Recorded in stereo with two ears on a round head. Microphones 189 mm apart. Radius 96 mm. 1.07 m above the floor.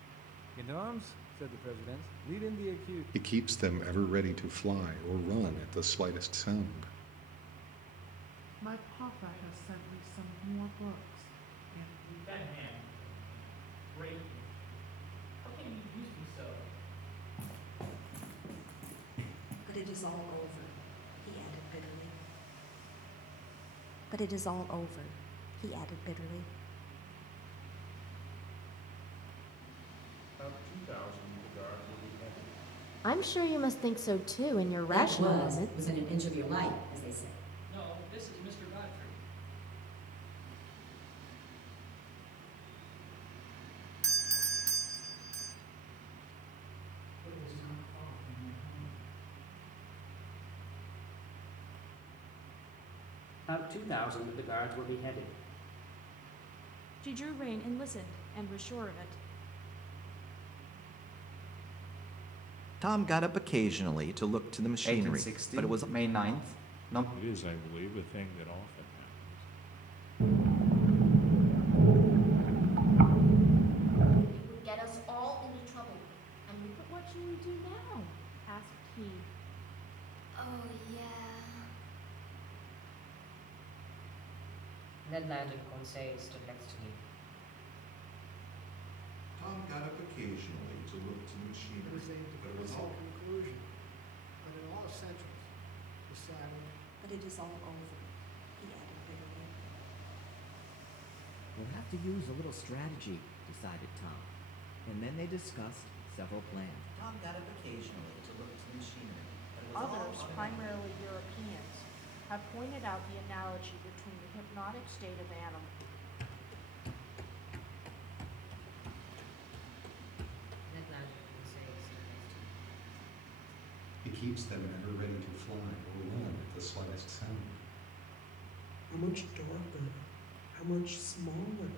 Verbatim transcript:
"In arms," said the president, "lead in the acute." He keeps them ever ready to fly or run at the slightest sound. "My papa has sent me some more books." And that man, great. How can you use me so? But it is all over, he added bitterly. But it is all over, he added bitterly. About two thousand of the guards will be heavy. I'm sure you must think so too in your rational moments. That was within an inch of your life, as they say. No, this is Mister Godfrey. It was not far from your home. About two thousand of the guards were beheaded. She drew rein and listened, and was sure of it. Tom got up occasionally to look to the machinery, but it was May ninth. No. It is, I believe, a thing that often happens. It would get us all into trouble. And look at what you do now, asked he. Oh, yeah. Ned Land and Conseil stood next to me. Tom got up occasionally to look to the machinery, it was a but it was all conclusion. But in all essentials, decided. But it is all over, he added bitterly. We'll have to use a little strategy, decided Tom. And then they discussed several plans. Tom got up occasionally to look to the machinery. But it was Others, all primarily Europeans, have pointed out the analogy between the hypnotic state of animals. He keeps them ever ready to fly or run at the slightest sound. How much darker, how much smaller,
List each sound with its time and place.
0.6 s a man speaking: 10° right (ahead or behind), 0.5 m
3.1 s a man speaking: 40° right (ahead or behind), 0.8 m
8.6 s a woman speaking: 65° right (ahead or behind), 1.2 m
12.0 s a man speaking: 10° right (ahead or behind), 6.5 m
17.4 s footsteps: 10° left (ahead or behind), 4.5 m; by 19.6 s 30° right (ahead or behind), 3.5 m
19.7 s a woman speaking: 55° left (ahead or behind), 2.5 m
24.1 s a woman speaking: 15° left (ahead or behind), 0.7 m
30.4 s a man speaking: centre (ahead or behind), 3.5 m
33.0 s a woman speaking: 15° left (ahead or behind), 0.8 m
34.9 s a woman speaking: 30° right (ahead or behind), 10 m
37.7 s a man speaking: 45° right (ahead or behind), 8 m
44.0 s a doorbell: 15° right (ahead or behind), 0.6 m
47.2 s a woman speaking: 35° right (ahead or behind), 6.5 m
53.5 s a man speaking: 20° left (ahead or behind), 2 m
57.0 s a woman speaking: 5° left (ahead or behind), 1.2 m
62.8 s a man speaking: centre (ahead or behind), 0.5 m
64.8 s a man speaking: 5° right (ahead or behind), 1.6 m
67.1 s a man speaking: 30° left (ahead or behind), 0.8 m
70.2 s breathing: 55° right (ahead or behind), 1.5 m
74.3 s a woman speaking: 5° right (ahead or behind), 4.5 m
76.8 s a woman speaking: 20° left (ahead or behind), 1.2 m
80.3 s a woman speaking: 60° right (ahead or behind), 6 m
85.0 s a man speaking: 5° right (ahead or behind), 7 m
89.4 s a man speaking: 40° right (ahead or behind), 9.5 m
91.8 s a man speaking: 55° right (ahead or behind), 3 m
97.0 s a woman speaking: 25° right (ahead or behind), 2 m
101.6 s a man speaking: 40° left (ahead or behind), 0.7 m
107.0 s a man speaking: 30° right (ahead or behind), 5.5 m
109.7 s a woman speaking: 5° left (ahead or behind), 1.8 m
115.8 s running footsteps: 45° left (ahead or behind), 1.4 m; by 120.6 s 40° right (ahead or behind), 2.5 m
120.7 s a man speaking: 60° right (ahead or behind), 4.5 m
124.0 s a man speaking: 35° right (ahead or behind), 5.5 m
128.9 s a woman speaking: 40° left (ahead or behind), 2.5 m